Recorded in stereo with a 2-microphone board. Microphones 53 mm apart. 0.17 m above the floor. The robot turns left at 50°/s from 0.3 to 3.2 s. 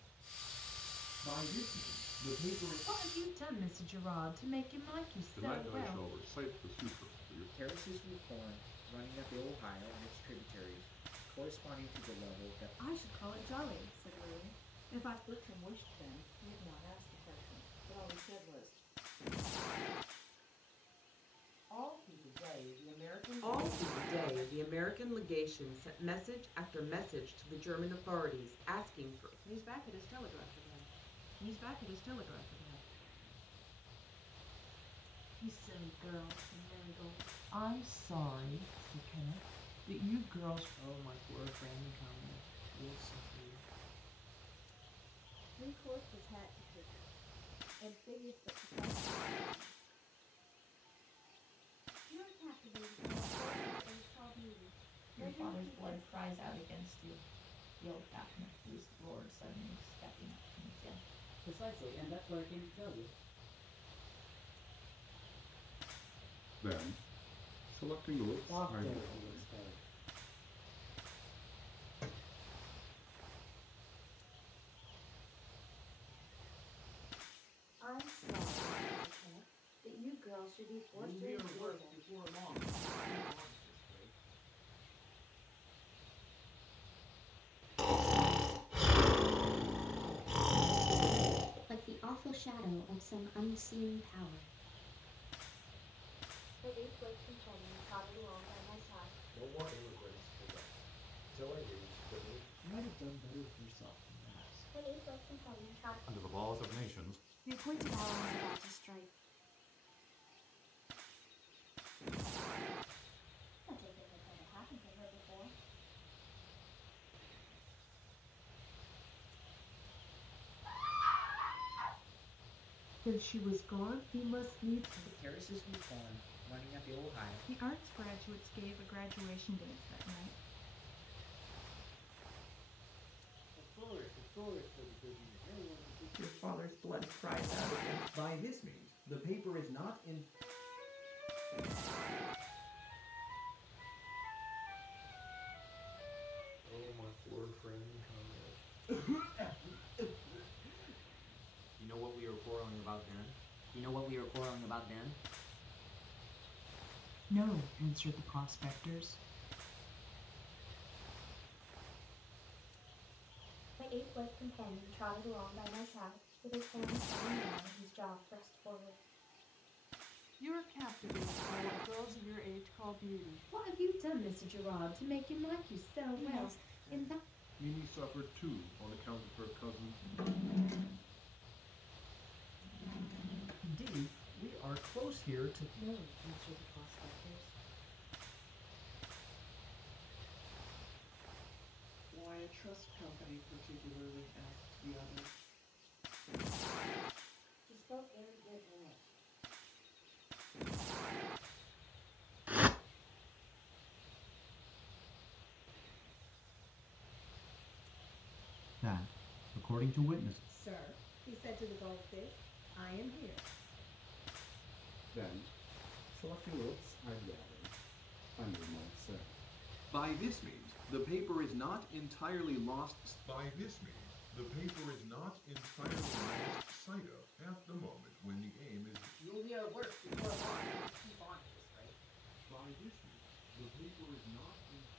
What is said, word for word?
By this means, the paper is... What have you done, Mister Gerard, to make him like you so well? Tonight I shall recite the sutra for you. Terraces were formed, running up the Ohio and its tributaries, corresponding to the level that... I should call it jolly, said Lily. In fact, Bertram wished then he had not asked the question, but all he said was... All through the day, the American... All through the day, the American legation sent message after message to the German authorities, asking for... He's back at his telegraph again. He's back at his telegraph again. You silly girl, said Marigold. I'm sorry, said Kenneth, that you girls... Oh, my poor Granny Conley, we'll suffer you. Three-fourths was hat to figure, and figures but suffice to be. You're captivated by the forces that we call beauty. Your father's blood cries out against you, the old-fashioned priest roared, suddenly stepping up to meet him. Precisely, and that's what I came to tell you. Then, selecting the lips eyebrow, I'm sorry, said Kenneth, that you girls should be forced to endure worse that. Before long if you keep on at this rate. Like the awful shadow of some unseen power. My eight-legged companion trotted along by my side. No more immigrants for Dad, until I reached beneath... She might have done better with herself than that. My eight-legged companion trotted... Under the laws of nations. The appointed hour was about to strike. Such a thing had never happened to her before. Since she was gone, he must needs have... Terraces were formed, running up the Ohio. The arts graduates gave a graduation dance that night. Of course, of course, said the prisoner. Anyone can see... Your father's blood cries out against... By this means, the paper is not in... Oh, my poor friend, Conrad. Do you know what we were quarreling about then? Do you know what we were quarreling about then? No, answered the prospectors. My eight-legged companion trotted along by my side, with his hands hanging down and his jaw thrust forward. You're captivated by what girls of your age call beauty. What have you done, Mister Gerard, to make him like you so well? Yes. In that... Mimi suffered too, on account of her cousin. Indeed, we are close here to... No, answered the prospectors. Why a trust company particularly, asked the other. She spoke very good English. That, according to witnesses... Sir, he said to the goldfish, I am here. Then, selecting the lips ideally, Onion might say... By this means, the paper is not entirely lost... By this means, the paper is not entirely lost sight of at the moment when the aim is... You'll hear worse before long if you keep on at this rate. By this means, the paper is not entirely...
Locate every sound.
1.2 s a man speaking: 80° left, 2.5 m; by 2.8 s 5° left, 2.5 m
2.9 s a woman speaking: 15° right (ahead or behind), 1.6 m; by 6.1 s 5° right (ahead or behind), 1.6 m
5.4 s a man speaking: 25° left (ahead or behind), 1.7 m
7.5 s a man speaking: 20° left (ahead or behind), 1.9 m
12.8 s a woman speaking: 35° left (ahead or behind), 1.8 m
15.3 s a woman speaking: 30° left (ahead or behind), 3.5 m
21.7 s a woman speaking: 30° left (ahead or behind), 5.5 m
23.4 s a woman speaking: 5° right (ahead or behind), 1.7 m
29.4 s a woman speaking: 20° left (ahead or behind), 1.9 m
31.4 s a woman speaking: 5° right (ahead or behind), 2 m
35.4 s a woman speaking: 10° right (ahead or behind), 7 m
37.5 s a woman speaking: 20° right (ahead or behind), 1.2 m
40.8 s a man speaking: 15° left (ahead or behind), 1.2 m
45.6 s a woman speaking: 15° right (ahead or behind), 8 m
52.1 s a woman speaking: 5° right (ahead or behind), 6.5 m
55.2 s a woman speaking: 10° right (ahead or behind), 4 m
61.4 s a man speaking: 15° right (ahead or behind), 5.5 m
66.6 s a man speaking: 40° left (ahead or behind), 2.0 m
68.5 s a man speaking: 25° left (ahead or behind), 4 m
72.0 s a thud: 10° left (ahead or behind), 1.9 m
77.8 s a woman speaking: 5° left (ahead or behind), 7.5 m
80.9 s a woman speaking: 10° right (ahead or behind), 4.5 m
87.8 s snoring: 10° right (ahead or behind), 1.7 m
91.7 s a woman speaking: 10° left (ahead or behind), 3 m
96.6 s a woman speaking: 25° left (ahead or behind), 5.5 m
99.3 s a man speaking: 5° left (ahead or behind), 7 m
102.5 s a man speaking: 25° left (ahead or behind), 3 m
104.7 s a woman speaking: 20° left (ahead or behind), 6.5 m
106.1 s a man speaking: 10° right (ahead or behind), 1.0 m
107.5 s a woman speaking: 5° left (ahead or behind), 1.2 m
113.7 s a woman speaking: 55° left (ahead or behind), 4.5 m
120.7 s a scream: 15° right (ahead or behind), 7 m
123.0 s a woman speaking: 35° left (ahead or behind), 1.8 m
125.2 s a man speaking: 10° left (ahead or behind), 3 m
127.5 s a woman speaking: 30° left (ahead or behind), 1.6 m
133.6 s a man speaking: 45° left (ahead or behind), 3.5 m
136.2 s a woman speaking: 55° left (ahead or behind), 2 m
138.1 s a man speaking: 55° left (ahead or behind), 3 m
140.3 s a flute: 30° right (ahead or behind), 1.7 m
146.7 s a man speaking: 10° left (ahead or behind), 6 m
148.9 s a cough: 40° left (ahead or behind), 4 m
151.8 s a man speaking: 5° left (ahead or behind), 1.4 m
153.7 s a man speaking: 10° left (ahead or behind), 1.2 m
157.3 s a woman speaking: 25° right (ahead or behind), 1.4 m
163.8 s a woman speaking: 5° right (ahead or behind), 6 m
170.4 s a woman speaking: 10° right (ahead or behind), 1.0 m
173.5 s a woman speaking: 15° left (ahead or behind), 3 m
176.2 s a woman speaking: 10° left (ahead or behind), 3.5 m
177.6 s a man speaking: 40° left (ahead or behind), 1.8 m
180.0 s a drawer: 70° left (ahead or behind), 1.4 m
183.6 s a man speaking: 20° right (ahead or behind), 1.2 m
185.8 s a woman speaking: 15° right (ahead or behind), 6.5 m
192.1 s a woman speaking: 15° left (ahead or behind), 4 m
197.7 s a woman speaking: 25° left (ahead or behind), 5.5 m
202.5 s a whoosh: 30° right (ahead or behind), 0.5 m
208.8 s a man speaking: 30° right (ahead or behind), 1.1 m
210.5 s a woman speaking: 50° left (ahead or behind), 3.5 m
215.1 s a man speaking: 35° left (ahead or behind), 4 m
219.9 s a man speaking: 25° left (ahead or behind), 1.6 m
223.2 s a man speaking: 10° left (ahead or behind), 2.5 m
229.2 s a woman speaking: 15° left (ahead or behind), 7 m
232.5 s a man speaking: 15° right (ahead or behind), 4.5 m